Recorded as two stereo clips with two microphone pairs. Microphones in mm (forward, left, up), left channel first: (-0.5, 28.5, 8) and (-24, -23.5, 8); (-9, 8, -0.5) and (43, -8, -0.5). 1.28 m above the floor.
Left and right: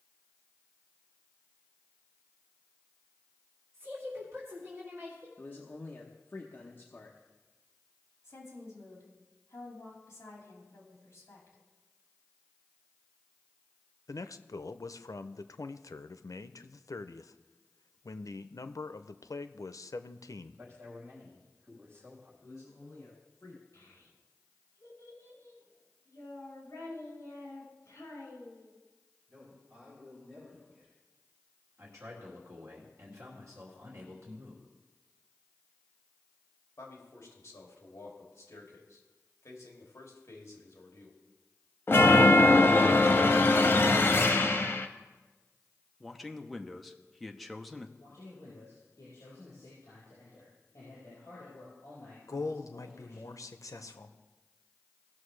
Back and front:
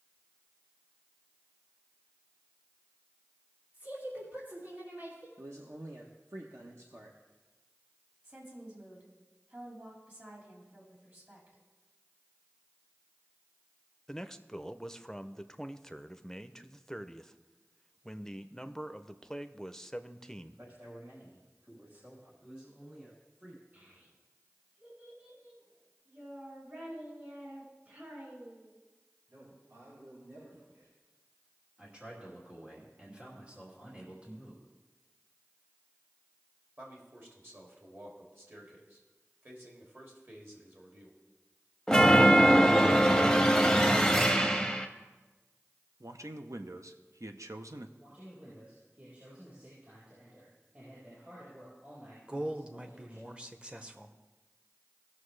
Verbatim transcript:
See if you can put something under my feet. It was only a freak on its part. Sensing his mood, Helen walked beside him, filled with respect. The next bull was from the twenty-third of May to the thirtieth, when the number of the plague was seventeen. But there were many who were so popular. It was only a freak. You're running out of time. No, I will never forget. I tried to look away and found myself unable to move. Bobby forced himself to walk up the staircase, facing the first phase of his ordeal. Watching the windows, he had chosen a... Watching the windows, he had chosen a safe time to enter, and had been hard at work all night. Gold might be more successful.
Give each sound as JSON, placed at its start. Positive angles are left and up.
{"t": 3.7, "sound": "a woman speaking", "azimuth_deg": -75, "distance_m": 3.0}
{"t": 5.4, "sound": "a man speaking", "azimuth_deg": 10, "distance_m": 0.9}
{"t": 8.2, "sound": "a woman speaking", "azimuth_deg": 30, "distance_m": 3.5}
{"t": 14.1, "sound": "a man speaking", "azimuth_deg": 80, "distance_m": 0.5}
{"t": 20.5, "sound": "a man speaking", "azimuth_deg": -65, "distance_m": 5.0}
{"t": 22.4, "sound": "a man speaking", "azimuth_deg": 35, "distance_m": 3.0}
{"t": 23.7, "sound": "a child speaking", "azimuth_deg": 35, "distance_m": 5.0}
{"t": 29.3, "sound": "a man speaking", "azimuth_deg": -35, "distance_m": 5.0}
{"t": 31.8, "sound": "a man speaking", "azimuth_deg": -85, "distance_m": 2.5}
{"t": 36.8, "sound": "a man speaking", "azimuth_deg": 30, "distance_m": 2.5}
{"t": 41.9, "sound": "a chime", "azimuth_deg": 85, "distance_m": 0.8}
{"t": 46.0, "sound": "a man speaking", "azimuth_deg": -25, "distance_m": 0.8}
{"t": 48.0, "sound": "a man speaking", "azimuth_deg": 40, "distance_m": 5.0}
{"t": 52.3, "sound": "a man speaking", "azimuth_deg": 50, "distance_m": 0.8}